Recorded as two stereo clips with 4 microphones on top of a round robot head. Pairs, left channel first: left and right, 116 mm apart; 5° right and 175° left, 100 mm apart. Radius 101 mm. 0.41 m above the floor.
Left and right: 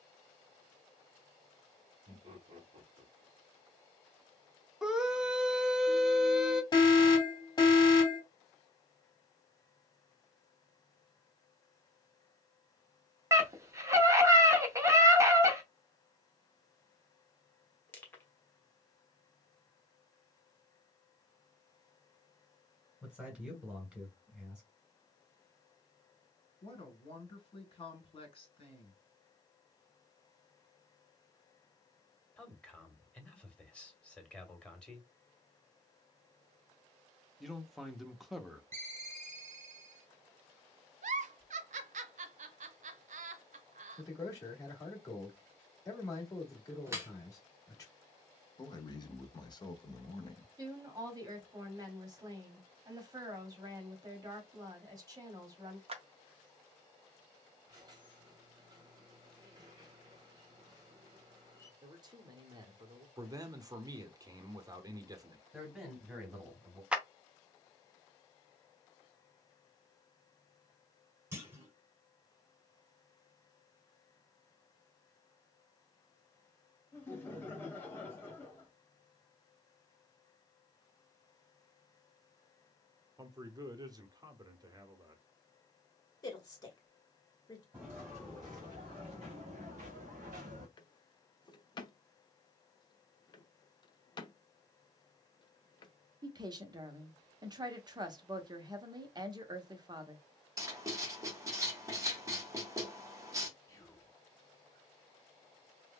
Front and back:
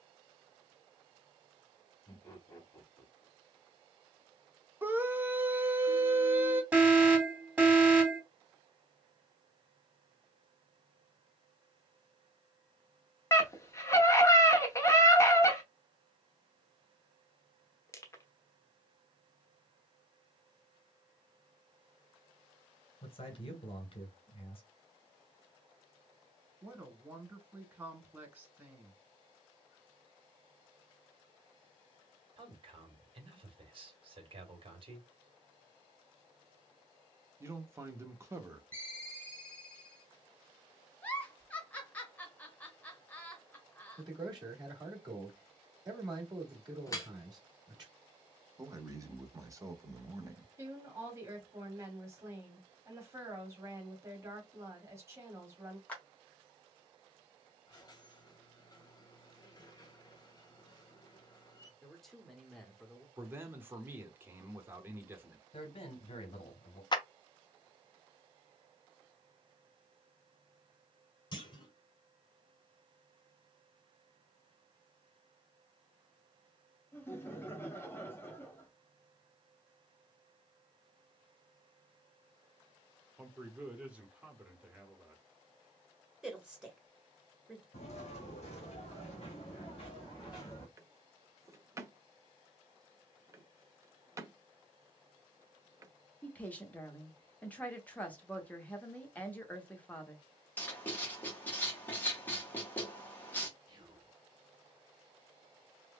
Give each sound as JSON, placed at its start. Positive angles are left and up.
{"t": 2.1, "sound": "laughter", "azimuth_deg": -70, "distance_m": 1.9}
{"t": 4.8, "sound": "a scream", "azimuth_deg": -165, "distance_m": 0.8}
{"t": 6.7, "sound": "an alarm", "azimuth_deg": 115, "distance_m": 2.5}
{"t": 13.3, "sound": "a scream", "azimuth_deg": -45, "distance_m": 1.0}
{"t": 17.9, "sound": "crushing", "azimuth_deg": 30, "distance_m": 1.0}
{"t": 23.0, "sound": "a man speaking", "azimuth_deg": -10, "distance_m": 1.9}
{"t": 26.6, "sound": "a woman speaking", "azimuth_deg": 110, "distance_m": 2.0}
{"t": 32.4, "sound": "a man speaking", "azimuth_deg": 170, "distance_m": 1.6}
{"t": 37.4, "sound": "a man speaking", "azimuth_deg": -175, "distance_m": 0.8}
{"t": 38.7, "sound": "a ringtone", "azimuth_deg": -85, "distance_m": 1.1}
{"t": 41.0, "sound": "a giggle", "azimuth_deg": -80, "distance_m": 0.6}
{"t": 44.0, "sound": "a man speaking", "azimuth_deg": 140, "distance_m": 1.7}
{"t": 46.9, "sound": "dripping", "azimuth_deg": -40, "distance_m": 1.0}
{"t": 48.6, "sound": "a man speaking", "azimuth_deg": 130, "distance_m": 1.1}
{"t": 50.6, "sound": "a woman speaking", "azimuth_deg": -135, "distance_m": 1.2}
{"t": 55.9, "sound": "a clap", "azimuth_deg": -80, "distance_m": 0.9}
{"t": 57.7, "sound": "a squeak", "azimuth_deg": -45, "distance_m": 0.9}
{"t": 61.8, "sound": "a man speaking", "azimuth_deg": -90, "distance_m": 1.2}
{"t": 63.2, "sound": "a man speaking", "azimuth_deg": -130, "distance_m": 1.0}
{"t": 65.5, "sound": "a man speaking", "azimuth_deg": -15, "distance_m": 1.9}
{"t": 66.9, "sound": "a clap", "azimuth_deg": -15, "distance_m": 0.7}
{"t": 71.3, "sound": "a clunk", "azimuth_deg": -25, "distance_m": 1.9}
{"t": 76.9, "sound": "laughter", "azimuth_deg": 40, "distance_m": 1.4}
{"t": 83.2, "sound": "a man speaking", "azimuth_deg": -120, "distance_m": 1.0}
{"t": 86.2, "sound": "a woman speaking", "azimuth_deg": 100, "distance_m": 1.5}
{"t": 87.7, "sound": "footsteps", "azimuth_deg": -15, "distance_m": 1.7}
{"t": 90.8, "sound": "a drawer", "azimuth_deg": 125, "distance_m": 0.7}
{"t": 96.2, "sound": "a woman speaking", "azimuth_deg": -70, "distance_m": 0.9}
{"t": 100.6, "sound": "writing", "azimuth_deg": -60, "distance_m": 1.2}
{"t": 103.7, "sound": "whispering", "azimuth_deg": 145, "distance_m": 1.5}